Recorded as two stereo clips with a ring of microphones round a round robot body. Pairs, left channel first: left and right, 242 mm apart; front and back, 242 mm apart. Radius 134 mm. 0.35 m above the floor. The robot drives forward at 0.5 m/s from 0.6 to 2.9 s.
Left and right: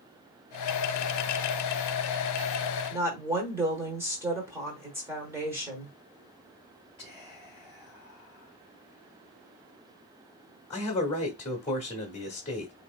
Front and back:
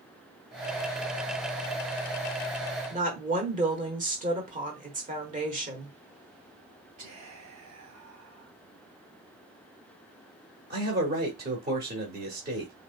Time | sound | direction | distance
2.9 | a woman speaking | 160° right | 1.2 m
7.0 | whispering | 170° left | 2 m
10.7 | a man speaking | 145° left | 1.2 m